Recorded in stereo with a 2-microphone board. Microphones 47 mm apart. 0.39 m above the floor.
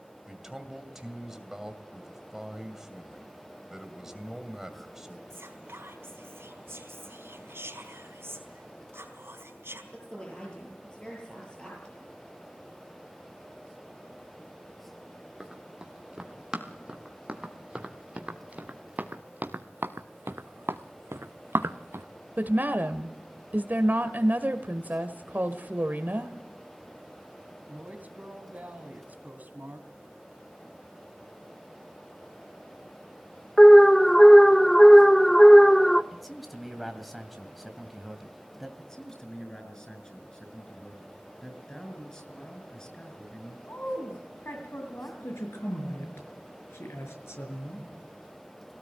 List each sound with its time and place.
0.3 s a man speaking: 15° right (ahead or behind), 2.5 m
5.3 s whispering: 70° right (ahead or behind), 4 m
9.9 s a woman speaking: 20° left (ahead or behind), 8 m
15.4 s running footsteps: 15° right (ahead or behind), 4 m; by 22.1 s 60° right (ahead or behind), 1.5 m
22.4 s a woman speaking: 50° right (ahead or behind), 1.3 m
27.7 s a woman speaking: 40° right (ahead or behind), 3 m
33.6 s an alarm: 10° left (ahead or behind), 0.6 m
36.1 s a man speaking: centre (ahead or behind), 2 m
38.8 s a man speaking: 20° left (ahead or behind), 5 m
43.7 s a woman speaking: 55° left (ahead or behind), 3.5 m
45.2 s a woman speaking: 80° left, 6 m